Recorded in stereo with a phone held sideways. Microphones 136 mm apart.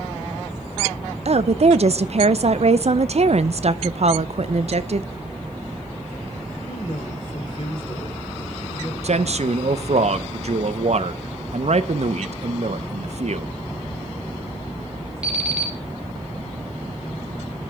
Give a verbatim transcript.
Oh, but they're just a parasite race on the Terrans, Doctor Paula Quinton objected. Tenshun O Frog, the jewel of water, unripen the wheat and mill it in the field.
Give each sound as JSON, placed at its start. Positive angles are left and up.
{"t": 1.2, "sound": "a woman speaking", "side_deg": -55, "distance_m": 0.5}
{"t": 6.6, "sound": "a man speaking", "side_deg": 45, "distance_m": 3.5}
{"t": 9.0, "sound": "a man speaking", "side_deg": -60, "distance_m": 1.0}
{"t": 15.2, "sound": "an alarm clock", "side_deg": -10, "distance_m": 4.0}